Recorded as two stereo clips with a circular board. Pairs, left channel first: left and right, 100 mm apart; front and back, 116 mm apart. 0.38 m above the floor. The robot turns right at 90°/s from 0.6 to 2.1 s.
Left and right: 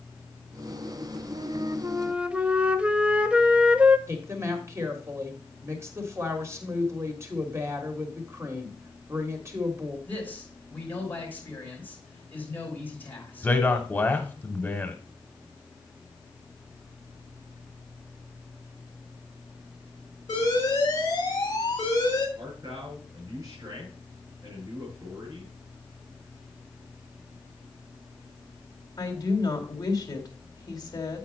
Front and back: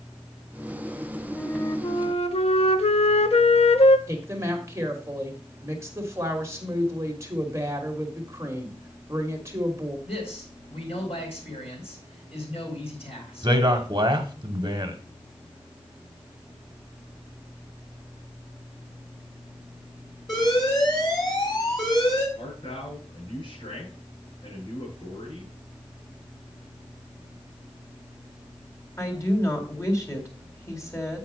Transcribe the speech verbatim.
Take them out carefully. Mix the flour smoothly to a batter with the cream. Bring it to a boil. This, we know by experience, is no easy task. Zadok laughed and vanished. Art thou a new strength and a new authority? I do not wish it, he said.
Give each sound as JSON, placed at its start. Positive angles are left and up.
{"t": 1.4, "sound": "a flute", "azimuth_deg": -80, "distance_m": 0.6}
{"t": 4.1, "sound": "a woman speaking", "azimuth_deg": -130, "distance_m": 1.8}
{"t": 10.1, "sound": "a man speaking", "azimuth_deg": 20, "distance_m": 5.0}
{"t": 13.4, "sound": "a man speaking", "azimuth_deg": 160, "distance_m": 1.2}
{"t": 20.3, "sound": "an alarm", "azimuth_deg": 45, "distance_m": 3.5}
{"t": 22.4, "sound": "a man speaking", "azimuth_deg": -40, "distance_m": 6.5}
{"t": 29.0, "sound": "a woman speaking", "azimuth_deg": 55, "distance_m": 2.5}